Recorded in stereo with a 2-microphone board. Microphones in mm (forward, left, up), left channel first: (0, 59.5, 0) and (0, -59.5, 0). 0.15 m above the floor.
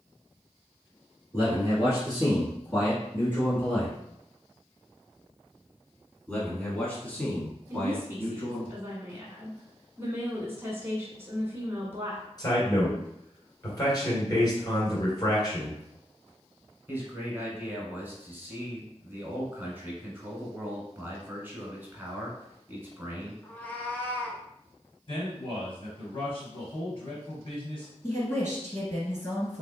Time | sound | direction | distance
1.3 | a man speaking | 45° left (ahead or behind) | 2.0 m
6.3 | a man speaking | 15° left (ahead or behind) | 1.2 m
7.7 | a woman speaking | 20° right (ahead or behind) | 1.1 m
12.4 | a man speaking | 35° left (ahead or behind) | 1.8 m
16.9 | a man speaking | 20° right (ahead or behind) | 1.1 m
23.4 | a cat meowing | 15° left (ahead or behind) | 0.5 m
25.1 | a man speaking | 45° left (ahead or behind) | 1.7 m
28.0 | a woman speaking | 25° left (ahead or behind) | 1.8 m